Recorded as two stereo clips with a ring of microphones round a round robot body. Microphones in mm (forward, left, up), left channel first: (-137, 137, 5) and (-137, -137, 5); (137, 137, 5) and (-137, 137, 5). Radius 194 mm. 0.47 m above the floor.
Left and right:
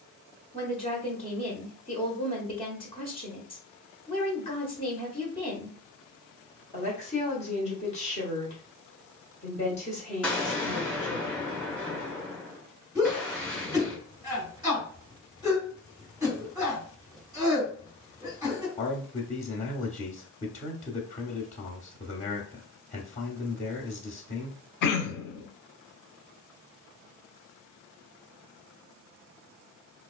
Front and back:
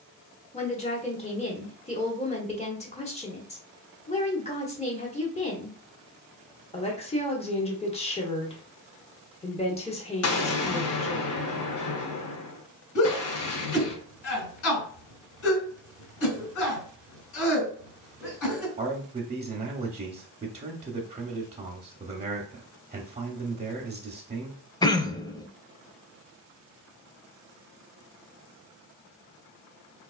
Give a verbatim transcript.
When the dragon came in, the old woman began to question it. "Where in God's name have you been?" Alexei Alexandrovitch shivered and bent his hands in Armed with these analogies, we turn to the primitive tongues of America and find them there as distinct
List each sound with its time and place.
0.5 s a woman speaking: 40° left, 1.0 m
6.7 s a woman speaking: 45° left, 0.9 m
10.2 s an explosion: 5° right, 0.7 m
12.9 s a shout: 10° right, 2 m
18.8 s a man speaking: 135° left, 0.8 m
24.8 s throat clearing: 80° left, 0.6 m